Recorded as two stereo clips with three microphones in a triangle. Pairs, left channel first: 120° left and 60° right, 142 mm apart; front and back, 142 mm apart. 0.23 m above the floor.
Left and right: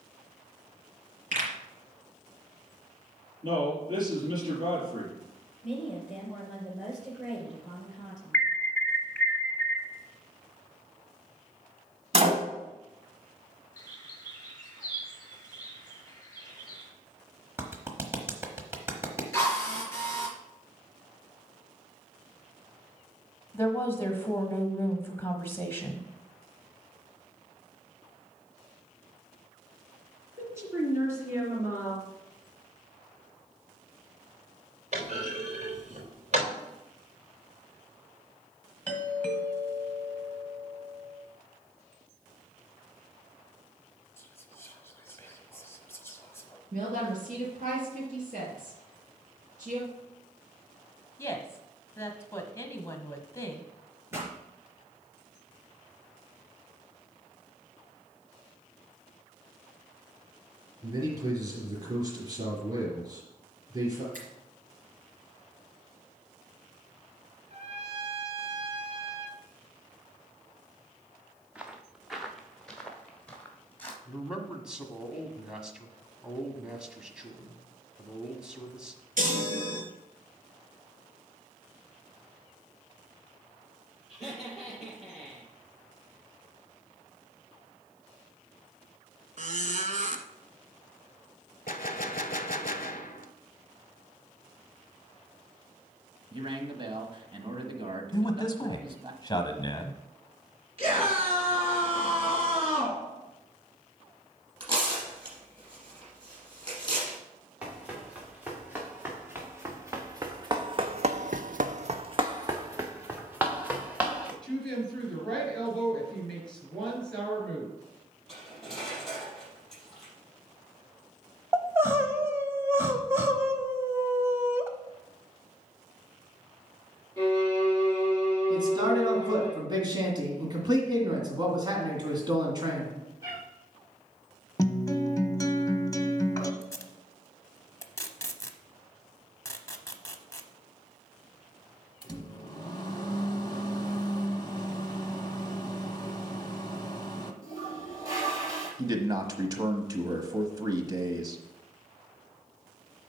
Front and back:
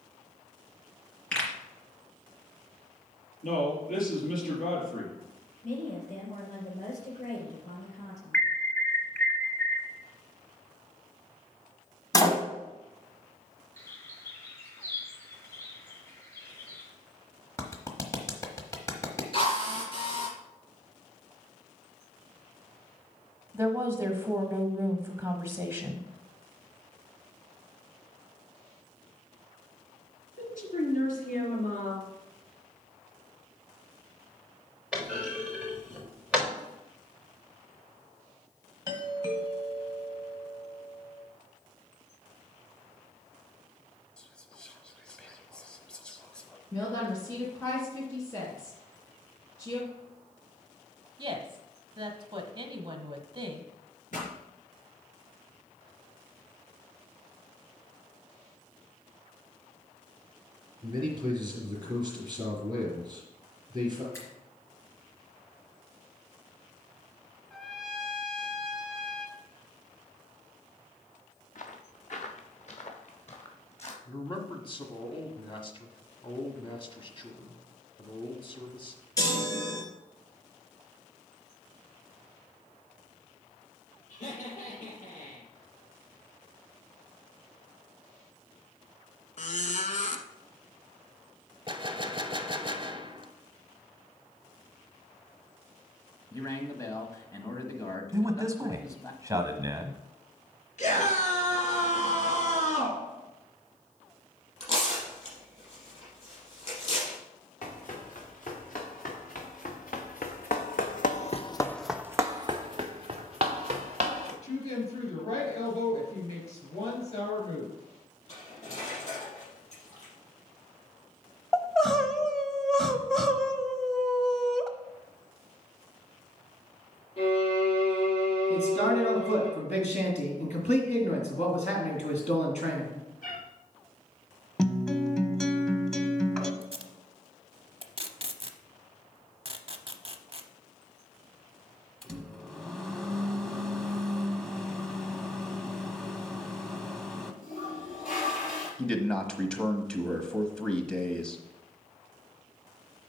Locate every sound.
1.3 s a pop: 85° right, 2.5 m
3.4 s a man speaking: 5° right, 4 m
5.6 s a woman speaking: 25° left, 4.5 m
8.3 s an alarm: 60° left, 0.9 m
12.1 s a door slam: 55° right, 1.5 m
13.8 s a bird: 55° left, 2.5 m
17.6 s a clap: 20° right, 1.1 m
19.3 s a drill: 45° left, 4.5 m
23.5 s a woman speaking: 145° left, 1.4 m
30.4 s a woman speaking: 10° left, 4 m
34.9 s a clunk: 95° right, 4 m
38.9 s a doorbell: straight behind, 1.7 m
44.2 s whispering: 75° left, 1.2 m
46.7 s a woman speaking: 75° right, 2.5 m
51.2 s a woman speaking: 175° left, 1.2 m
54.1 s a pop: 10° left, 4.5 m
60.8 s a man speaking: 120° right, 3.5 m
64.1 s a finger snap: 70° right, 3 m
67.5 s a trumpet: 90° right, 1.4 m
71.5 s footsteps: 20° left, 1.4 m; by 74.0 s 40° left, 2.5 m
74.0 s a man speaking: 20° left, 1.3 m
79.2 s a chime: 65° right, 3 m
84.1 s laughter: 20° left, 4.5 m
89.4 s a squeak: 30° right, 0.8 m
91.7 s a gunshot: 130° left, 0.6 m
96.3 s a man speaking: 50° right, 1.2 m
98.1 s a man speaking: 140° left, 1.0 m
100.8 s a scream: 20° right, 3 m
104.6 s tearing paper: 40° left, 5 m
107.6 s running footsteps: 20° left, 3.5 m; by 114.3 s 140° right, 2.5 m
114.4 s a woman speaking: 35° left, 4.5 m
118.3 s cutlery clinking: 35° left, 4.5 m
121.5 s crying: 85° right, 0.8 m
127.2 s a violin: 45° left, 5 m
128.5 s a man speaking: 5° right, 3 m
133.2 s a cat meowing: 5° left, 4 m
134.6 s a guitar: 80° left, 0.8 m
136.6 s tape being pulled: 175° left, 0.7 m
142.0 s a microwave: 85° left, 0.9 m
147.4 s a toilet flushing: 5° left, 3 m
148.8 s a man speaking: 80° right, 1.0 m